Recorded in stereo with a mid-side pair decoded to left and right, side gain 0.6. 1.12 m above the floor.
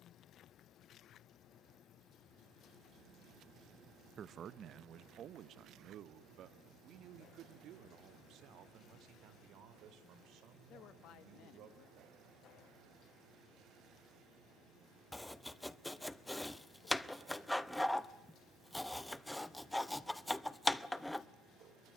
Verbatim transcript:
Sir Ferdinand was always unmoved, but we knew he couldn't do it all himself unless he got the office from someone. There were five minutes.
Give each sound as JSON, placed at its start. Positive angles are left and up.
{"t": 4.2, "sound": "a man speaking", "azimuth_deg": -40, "distance_m": 0.8}
{"t": 10.7, "sound": "a man speaking", "azimuth_deg": 55, "distance_m": 1.5}
{"t": 15.1, "sound": "chopping", "azimuth_deg": 10, "distance_m": 0.7}